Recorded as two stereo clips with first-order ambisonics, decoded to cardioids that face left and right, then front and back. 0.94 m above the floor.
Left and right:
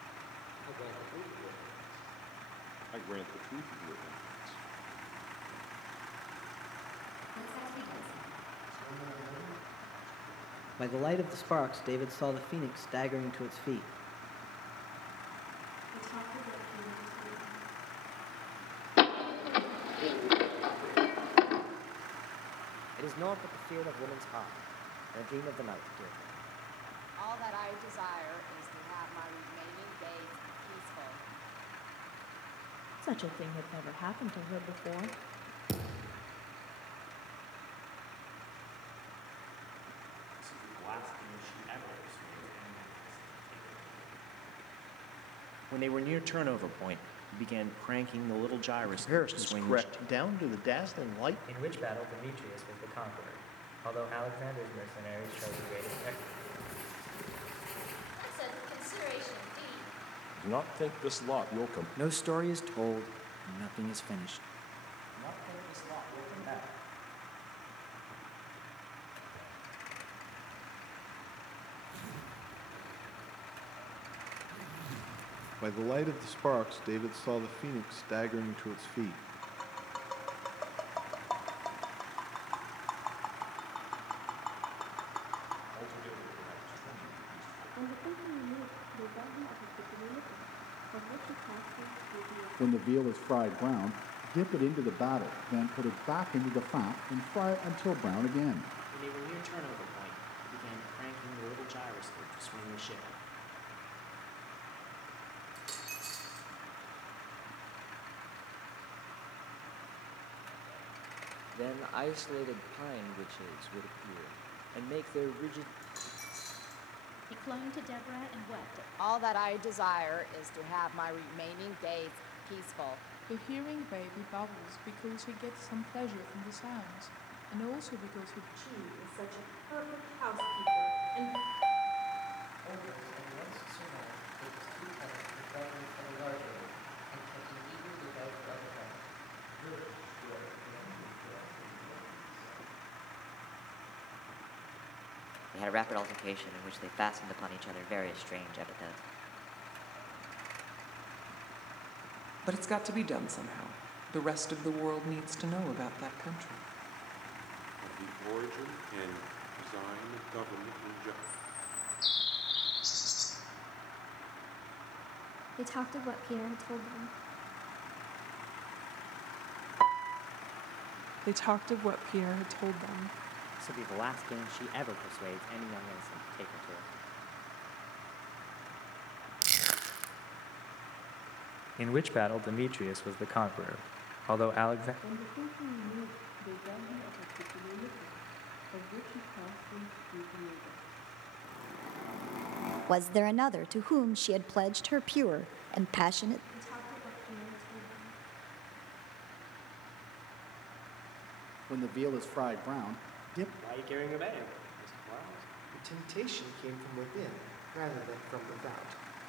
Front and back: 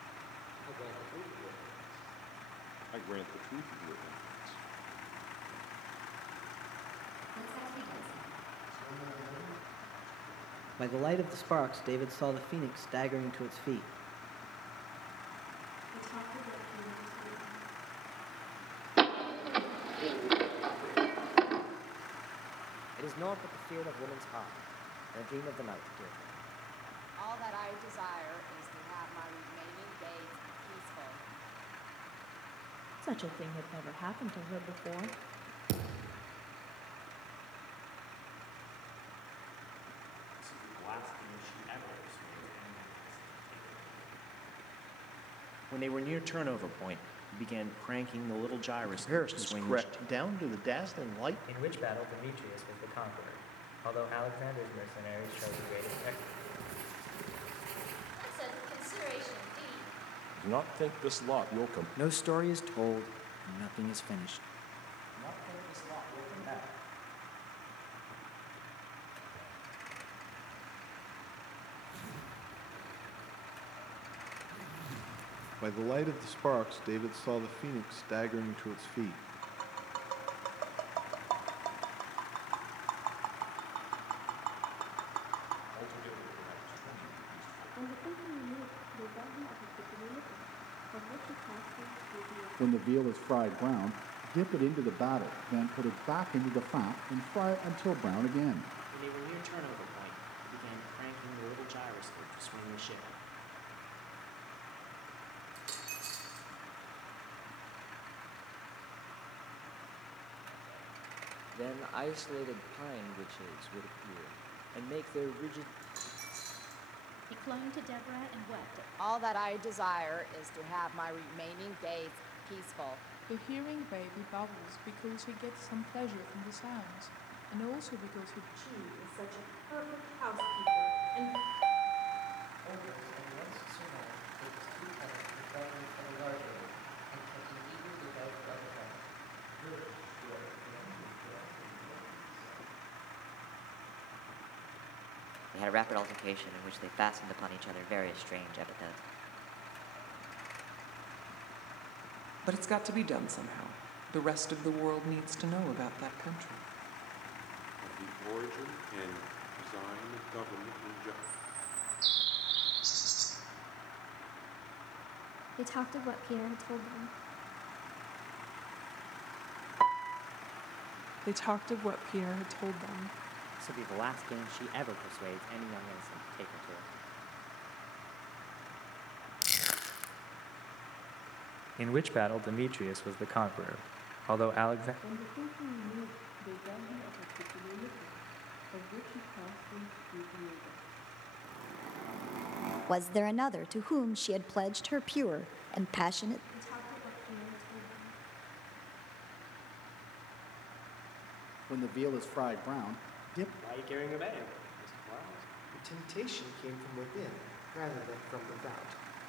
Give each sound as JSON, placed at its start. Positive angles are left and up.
{"t": 0.7, "sound": "a man speaking", "azimuth_deg": 75, "distance_m": 4.0}
{"t": 2.9, "sound": "a man speaking", "azimuth_deg": 15, "distance_m": 1.1}
{"t": 7.3, "sound": "a woman speaking", "azimuth_deg": 120, "distance_m": 9.0}
{"t": 8.7, "sound": "a man speaking", "azimuth_deg": -45, "distance_m": 6.0}
{"t": 10.8, "sound": "a man speaking", "azimuth_deg": 155, "distance_m": 0.9}
{"t": 15.9, "sound": "a woman speaking", "azimuth_deg": 65, "distance_m": 9.0}
{"t": 19.0, "sound": "a door slam", "azimuth_deg": 115, "distance_m": 1.4}
{"t": 23.0, "sound": "a man speaking", "azimuth_deg": -75, "distance_m": 0.9}
{"t": 27.2, "sound": "a woman speaking", "azimuth_deg": -120, "distance_m": 1.4}
{"t": 33.0, "sound": "a woman speaking", "azimuth_deg": 100, "distance_m": 1.2}
{"t": 35.7, "sound": "a thud", "azimuth_deg": 180, "distance_m": 6.0}
{"t": 40.4, "sound": "a man speaking", "azimuth_deg": -45, "distance_m": 6.0}
{"t": 45.7, "sound": "a man speaking", "azimuth_deg": -95, "distance_m": 1.2}
{"t": 48.8, "sound": "a man speaking", "azimuth_deg": 105, "distance_m": 1.0}
{"t": 51.5, "sound": "a man speaking", "azimuth_deg": -5, "distance_m": 3.5}
{"t": 55.2, "sound": "writing", "azimuth_deg": 165, "distance_m": 8.5}
{"t": 58.2, "sound": "a woman speaking", "azimuth_deg": 95, "distance_m": 4.5}
{"t": 60.4, "sound": "a man speaking", "azimuth_deg": 160, "distance_m": 1.0}
{"t": 62.0, "sound": "a man speaking", "azimuth_deg": -10, "distance_m": 0.9}
{"t": 65.1, "sound": "a man speaking", "azimuth_deg": -125, "distance_m": 6.5}
{"t": 69.2, "sound": "a zipper", "azimuth_deg": -125, "distance_m": 4.0}
{"t": 75.6, "sound": "a man speaking", "azimuth_deg": -145, "distance_m": 0.7}
{"t": 79.4, "sound": "tapping", "azimuth_deg": 175, "distance_m": 1.4}
{"t": 85.8, "sound": "a man speaking", "azimuth_deg": 0, "distance_m": 5.5}
{"t": 87.8, "sound": "a woman speaking", "azimuth_deg": -90, "distance_m": 1.9}
{"t": 92.6, "sound": "a man speaking", "azimuth_deg": 140, "distance_m": 0.7}
{"t": 98.9, "sound": "a man speaking", "azimuth_deg": 170, "distance_m": 2.5}
{"t": 105.5, "sound": "a dropped coin", "azimuth_deg": -165, "distance_m": 6.0}
{"t": 111.5, "sound": "a man speaking", "azimuth_deg": -110, "distance_m": 1.0}
{"t": 115.8, "sound": "a dropped coin", "azimuth_deg": 155, "distance_m": 5.5}
{"t": 117.3, "sound": "a woman speaking", "azimuth_deg": 155, "distance_m": 1.8}
{"t": 119.0, "sound": "a woman speaking", "azimuth_deg": 95, "distance_m": 0.7}
{"t": 123.3, "sound": "a woman speaking", "azimuth_deg": 40, "distance_m": 1.1}
{"t": 128.6, "sound": "a woman speaking", "azimuth_deg": -130, "distance_m": 3.5}
{"t": 130.4, "sound": "a chime", "azimuth_deg": -175, "distance_m": 0.7}
{"t": 132.7, "sound": "a man speaking", "azimuth_deg": 145, "distance_m": 5.0}
{"t": 139.3, "sound": "a man speaking", "azimuth_deg": 110, "distance_m": 9.0}
{"t": 145.5, "sound": "a man speaking", "azimuth_deg": 175, "distance_m": 1.1}
{"t": 152.4, "sound": "a woman speaking", "azimuth_deg": -170, "distance_m": 1.6}
{"t": 157.8, "sound": "a man speaking", "azimuth_deg": -70, "distance_m": 2.0}
{"t": 161.2, "sound": "a bird", "azimuth_deg": 155, "distance_m": 1.2}
{"t": 165.6, "sound": "a woman speaking", "azimuth_deg": 0, "distance_m": 1.4}
{"t": 169.8, "sound": "a piano", "azimuth_deg": -120, "distance_m": 0.6}
{"t": 171.3, "sound": "a woman speaking", "azimuth_deg": -90, "distance_m": 0.6}
{"t": 173.6, "sound": "a man speaking", "azimuth_deg": 155, "distance_m": 0.6}
{"t": 179.4, "sound": "crushing", "azimuth_deg": -70, "distance_m": 1.3}
{"t": 181.8, "sound": "a man speaking", "azimuth_deg": 135, "distance_m": 0.7}
{"t": 185.0, "sound": "a woman speaking", "azimuth_deg": 55, "distance_m": 2.0}
{"t": 191.4, "sound": "a zipper", "azimuth_deg": 135, "distance_m": 6.5}
{"t": 192.9, "sound": "a woman speaking", "azimuth_deg": -90, "distance_m": 0.5}
{"t": 196.5, "sound": "a woman speaking", "azimuth_deg": 10, "distance_m": 7.5}
{"t": 201.7, "sound": "a man speaking", "azimuth_deg": -40, "distance_m": 1.2}
{"t": 203.6, "sound": "a man speaking", "azimuth_deg": -55, "distance_m": 3.0}
{"t": 205.7, "sound": "a man speaking", "azimuth_deg": -60, "distance_m": 3.0}